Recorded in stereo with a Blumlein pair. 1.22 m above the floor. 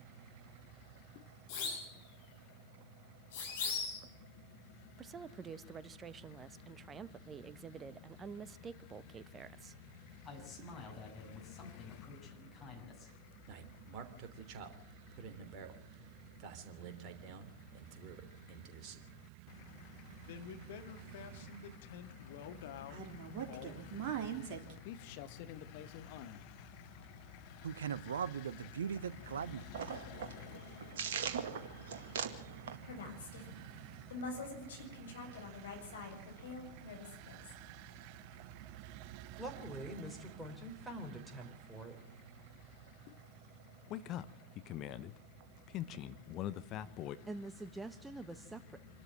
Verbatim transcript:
Priscilla produced the registration list and triumphantly exhibited an unmistakable Kate Ferris. I smiled at him with something approaching kindness. Nine. Mark took the child, put it in a barrel, fastened the lid tight down, and threw it into the sea. Then we'd better fasten the tent well down. I don't know what to do with mine, said Kate. Beef shall sit in the place of honor. Who can have robbed it of the beauty that gladdened it? Her mouth stiffened. The muscles of the cheek contracted on the right side of her pale, nervous face. Luckily, Mister Thornton found a tent for it. Wake up, he commanded, pinching one of the fat boys. And the suggestion of a separate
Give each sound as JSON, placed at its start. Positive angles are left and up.
{"t": 1.5, "sound": "a siren", "azimuth_deg": 50, "distance_m": 9.0}
{"t": 5.0, "sound": "a woman speaking", "azimuth_deg": -20, "distance_m": 1.0}
{"t": 10.2, "sound": "a man speaking", "azimuth_deg": 25, "distance_m": 8.0}
{"t": 13.5, "sound": "a man speaking", "azimuth_deg": -40, "distance_m": 3.5}
{"t": 20.2, "sound": "a man speaking", "azimuth_deg": 55, "distance_m": 2.0}
{"t": 22.9, "sound": "a woman speaking", "azimuth_deg": -40, "distance_m": 3.5}
{"t": 24.9, "sound": "a man speaking", "azimuth_deg": 45, "distance_m": 1.8}
{"t": 27.6, "sound": "a man speaking", "azimuth_deg": -65, "distance_m": 0.8}
{"t": 29.7, "sound": "a splash", "azimuth_deg": -60, "distance_m": 2.0}
{"t": 32.9, "sound": "a woman speaking", "azimuth_deg": 60, "distance_m": 7.0}
{"t": 39.4, "sound": "a woman speaking", "azimuth_deg": -5, "distance_m": 5.0}
{"t": 43.9, "sound": "a man speaking", "azimuth_deg": 35, "distance_m": 0.9}
{"t": 47.3, "sound": "a woman speaking", "azimuth_deg": -10, "distance_m": 1.0}